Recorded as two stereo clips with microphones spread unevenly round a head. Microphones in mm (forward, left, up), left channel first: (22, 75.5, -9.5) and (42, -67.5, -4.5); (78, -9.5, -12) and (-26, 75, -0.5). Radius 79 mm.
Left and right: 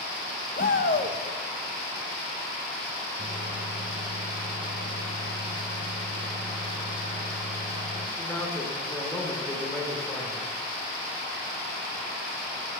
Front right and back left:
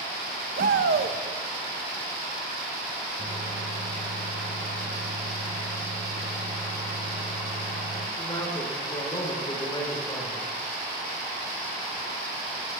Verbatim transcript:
Now, for a moment, we'll be waiting for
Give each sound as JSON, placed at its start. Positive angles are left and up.
{"t": 0.6, "sound": "a shout", "azimuth_deg": 135, "distance_m": 1.4}
{"t": 3.2, "sound": "a microwave", "azimuth_deg": 120, "distance_m": 2.5}
{"t": 8.2, "sound": "a man speaking", "azimuth_deg": 20, "distance_m": 3.5}